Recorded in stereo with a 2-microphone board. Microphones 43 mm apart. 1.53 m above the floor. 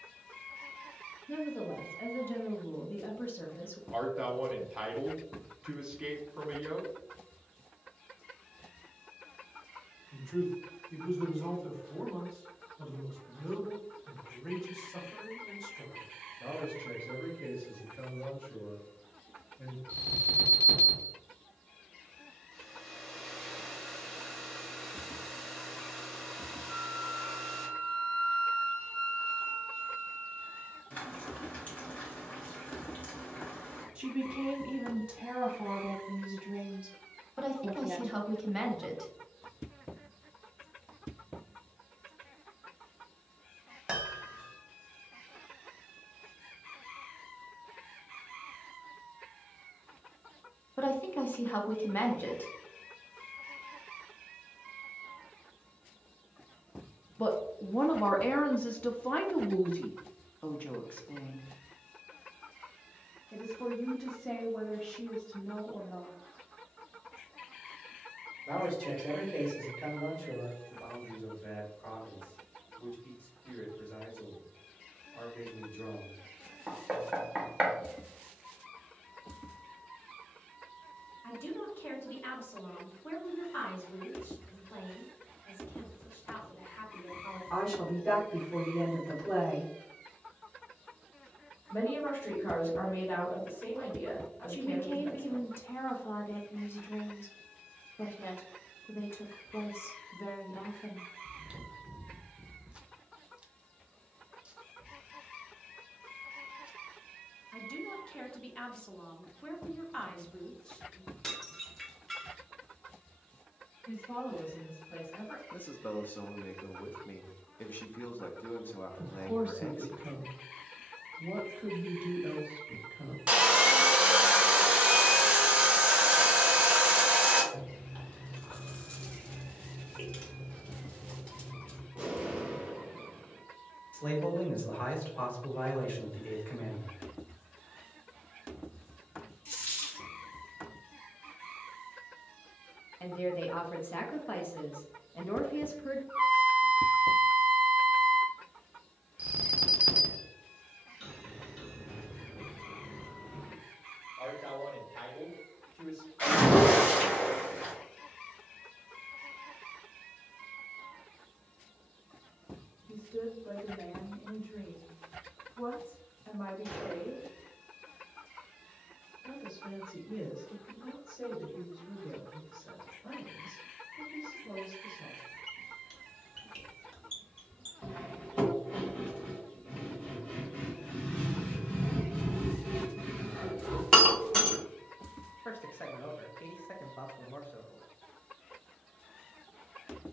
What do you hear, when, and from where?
1.3 s a woman speaking: 60° left (ahead or behind), 0.7 m
3.9 s a man speaking: 15° right (ahead or behind), 1.0 m
10.1 s a man speaking: 10° left (ahead or behind), 1.1 m
16.4 s a man speaking: 40° left (ahead or behind), 1.1 m
19.9 s an alarm: 55° left (ahead or behind), 1.1 m
22.5 s a hair dryer: 10° left (ahead or behind), 0.8 m
26.7 s a flute: 65° left (ahead or behind), 1.7 m
30.9 s frying: 40° left (ahead or behind), 1.2 m
34.0 s a woman speaking: 20° right (ahead or behind), 0.9 m
37.4 s a woman speaking: 5° right (ahead or behind), 0.8 m
43.9 s a chime: 20° right (ahead or behind), 0.8 m
50.8 s a woman speaking: 50° left (ahead or behind), 0.7 m
57.2 s a woman speaking: 35° left (ahead or behind), 0.5 m
63.3 s a woman speaking: 15° left (ahead or behind), 0.7 m
68.5 s a man speaking: 20° left (ahead or behind), 1.8 m
70.7 s a man speaking: 35° left (ahead or behind), 2.0 m
76.7 s knocking: 10° right (ahead or behind), 0.8 m
81.2 s a woman speaking: 80° left, 1.5 m
87.5 s a woman speaking: 10° left (ahead or behind), 1.2 m
91.7 s a woman speaking: 75° left (ahead or behind), 1.6 m
94.5 s a woman speaking: 75° left (ahead or behind), 0.8 m
101.2 s chewing: 25° right (ahead or behind), 0.5 m
107.5 s a woman speaking: 25° left (ahead or behind), 0.6 m
111.2 s dishes clattering: 10° left (ahead or behind), 0.6 m
113.9 s a woman speaking: 65° left (ahead or behind), 1.2 m
115.5 s a man speaking: 50° left (ahead or behind), 0.5 m
119.0 s a woman speaking: 35° right (ahead or behind), 0.8 m
123.3 s sawing: 25° right (ahead or behind), 0.8 m
127.5 s chewing: 35° left (ahead or behind), 1.0 m
131.9 s an explosion: 25° right (ahead or behind), 1.3 m
133.9 s a man speaking: 45° left (ahead or behind), 1.1 m
139.4 s a dropped coin: 55° left (ahead or behind), 1.6 m
143.0 s a woman speaking: 60° left (ahead or behind), 0.7 m
146.1 s a trumpet: 40° right (ahead or behind), 0.6 m
149.2 s an alarm: 35° right (ahead or behind), 0.5 m
151.0 s a bell: 15° left (ahead or behind), 1.2 m
154.2 s a man speaking: 15° left (ahead or behind), 1.8 m
156.2 s a splash: 35° left (ahead or behind), 1.9 m
162.9 s a woman speaking: 50° left (ahead or behind), 1.3 m
166.7 s a gunshot: 15° left (ahead or behind), 1.8 m
169.2 s a woman speaking: 15° left (ahead or behind), 1.2 m
175.5 s a squeak: 15° left (ahead or behind), 1.1 m
177.8 s cutlery clinking: 35° left (ahead or behind), 1.3 m
183.9 s breaking glass: 20° left (ahead or behind), 0.9 m
185.4 s a man speaking: 60° left (ahead or behind), 0.6 m